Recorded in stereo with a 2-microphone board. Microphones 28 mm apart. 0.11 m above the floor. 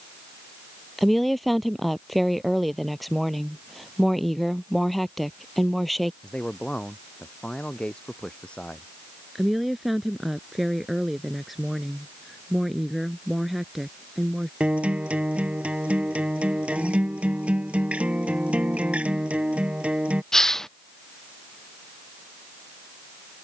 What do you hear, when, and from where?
1.0 s a woman speaking: centre (ahead or behind)
6.2 s a man speaking: 35° left (ahead or behind)
9.3 s a woman speaking: 5° right (ahead or behind)
14.6 s a guitar: 50° right (ahead or behind)
20.3 s a hiss: 15° left (ahead or behind)